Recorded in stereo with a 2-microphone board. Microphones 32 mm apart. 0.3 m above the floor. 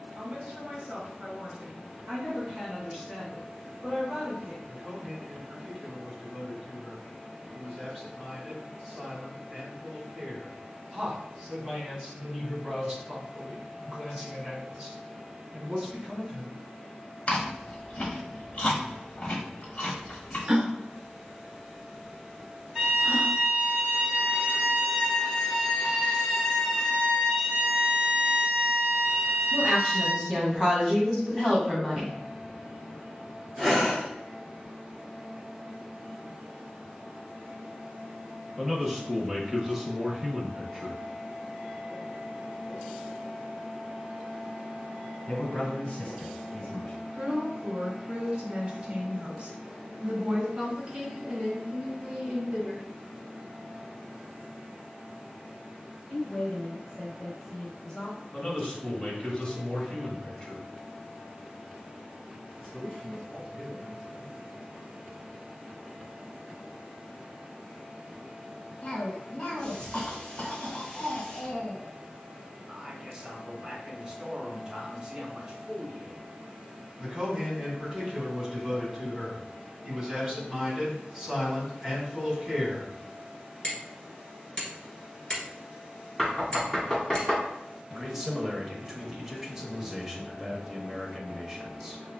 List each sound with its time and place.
0.2 s a woman speaking: 30° right (ahead or behind), 1.7 m
2.1 s a woman speaking: 15° right (ahead or behind), 2.0 m
4.7 s a man speaking: 5° right (ahead or behind), 1.9 m
10.9 s a man speaking: 15° right (ahead or behind), 1.8 m
17.3 s chewing: 40° left (ahead or behind), 1.4 m
20.5 s a gasp: 25° right (ahead or behind), 0.7 m
22.8 s a violin: 10° right (ahead or behind), 1.7 m
29.5 s a woman speaking: 10° right (ahead or behind), 1.7 m
33.6 s breathing: 5° left (ahead or behind), 2 m
38.6 s a man speaking: centre (ahead or behind), 1.0 m
45.3 s a man speaking: 40° left (ahead or behind), 1.7 m
47.1 s a woman speaking: 40° right (ahead or behind), 1.3 m
50.5 s a woman speaking: 30° right (ahead or behind), 1.7 m
56.1 s a woman speaking: 10° left (ahead or behind), 0.9 m
58.3 s a man speaking: 15° left (ahead or behind), 1.6 m
62.6 s a man speaking: 10° left (ahead or behind), 2 m
68.8 s a cough: 25° left (ahead or behind), 2.0 m
72.7 s a man speaking: 25° right (ahead or behind), 1.2 m
77.0 s a man speaking: 15° right (ahead or behind), 2.0 m
83.6 s hammering: 25° left (ahead or behind), 1.7 m
86.2 s knocking: centre (ahead or behind), 2.5 m
87.9 s a man speaking: 15° right (ahead or behind), 0.9 m